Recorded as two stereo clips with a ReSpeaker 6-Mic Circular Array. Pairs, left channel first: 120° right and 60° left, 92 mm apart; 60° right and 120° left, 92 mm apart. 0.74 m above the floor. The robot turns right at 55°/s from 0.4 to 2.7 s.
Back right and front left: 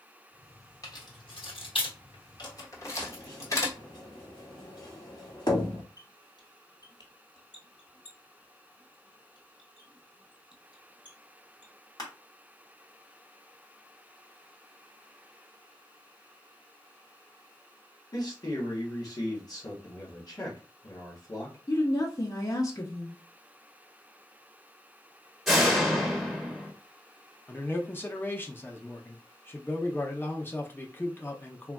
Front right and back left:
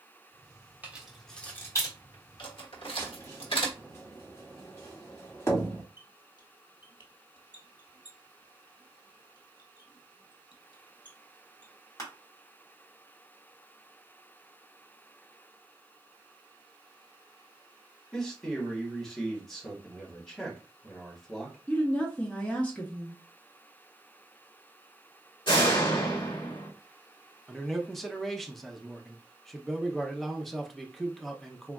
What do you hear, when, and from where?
0.8 s keys jangling: 170° right, 1.0 m; by 3.8 s 65° right, 1.0 m
3.0 s tapping: 110° right, 1.6 m
6.0 s a squeak: 90° right, 1.6 m
12.0 s crushing: 95° right, 1.4 m
18.1 s a man speaking: 145° right, 1.3 m
21.7 s a woman speaking: 125° right, 0.8 m
25.5 s a door slam: 25° right, 1.2 m
27.5 s a man speaking: 145° right, 0.5 m